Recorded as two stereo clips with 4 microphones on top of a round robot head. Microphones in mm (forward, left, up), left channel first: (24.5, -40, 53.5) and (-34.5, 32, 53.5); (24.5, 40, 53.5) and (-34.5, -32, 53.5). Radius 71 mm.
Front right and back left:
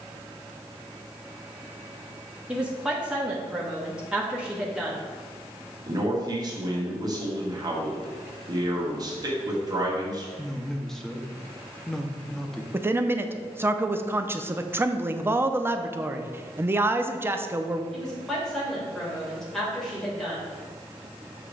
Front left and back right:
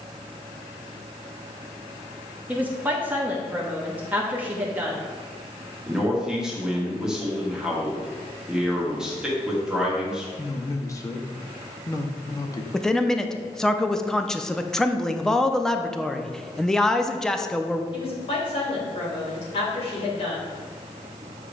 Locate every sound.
2.5 s a woman speaking: 170° right, 1.1 m
5.9 s a man speaking: 150° left, 1.7 m
10.4 s a man speaking: 35° left, 0.9 m
12.7 s a man speaking: 130° left, 0.6 m
17.9 s a woman speaking: 35° left, 3 m